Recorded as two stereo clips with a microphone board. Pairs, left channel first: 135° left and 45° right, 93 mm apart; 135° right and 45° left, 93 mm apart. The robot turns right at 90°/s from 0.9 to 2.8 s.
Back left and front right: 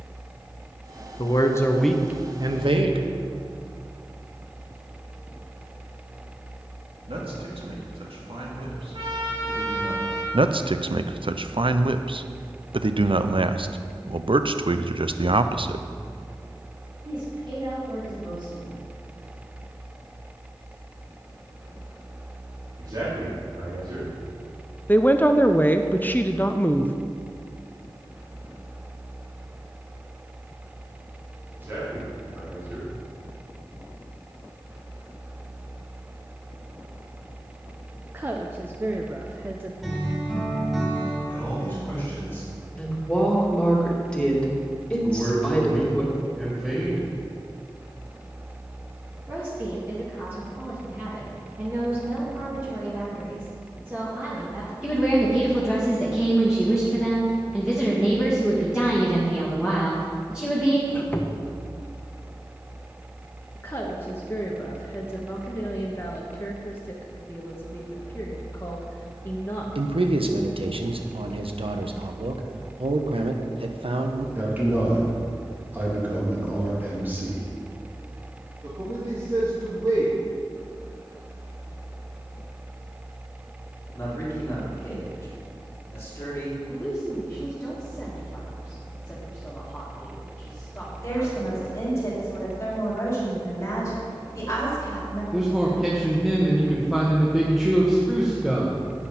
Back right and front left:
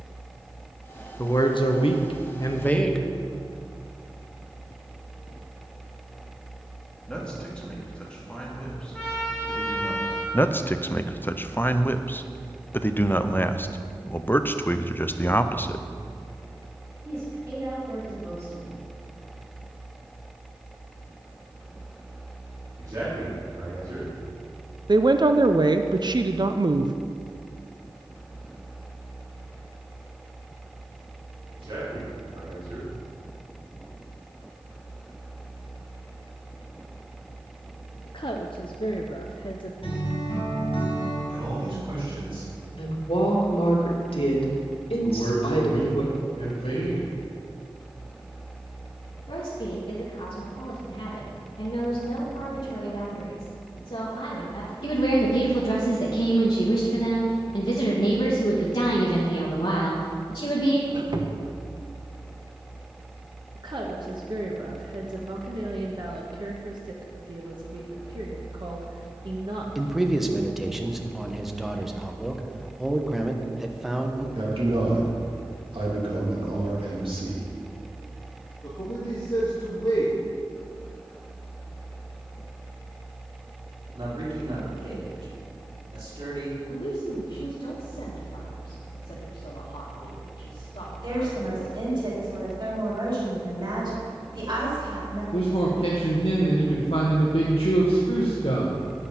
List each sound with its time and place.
1.2 s a man speaking: 160° left, 1.2 m; by 3.1 s 55° right, 1.2 m
7.1 s a man speaking: 55° right, 2.5 m
8.9 s a trumpet: 60° right, 3 m
10.3 s a man speaking: 65° right, 0.6 m
17.1 s a woman speaking: 10° right, 4 m
22.8 s a man speaking: 5° right, 3 m
24.9 s a woman speaking: 70° left, 0.5 m
31.5 s a man speaking: 20° left, 5 m
38.1 s a woman speaking: 110° right, 0.7 m
39.8 s a guitar: 135° right, 4.5 m
41.3 s a man speaking: 65° left, 5 m
42.8 s a woman speaking: 145° right, 2.5 m
45.0 s a man speaking: 135° right, 3.5 m
49.3 s a woman speaking: 115° right, 2 m
54.8 s a woman speaking: 130° right, 2 m
60.9 s a squeak: 70° left, 0.9 m
63.5 s a woman speaking: 75° left, 1.2 m
69.8 s a man speaking: 40° right, 1.1 m
74.3 s a man speaking: 25° left, 3 m
78.6 s a man speaking: 85° right, 3 m
83.9 s a man speaking: 70° left, 4.5 m
86.7 s a woman speaking: 150° right, 1.9 m
91.0 s a woman speaking: 75° left, 4.5 m
95.3 s a man speaking: 130° right, 1.4 m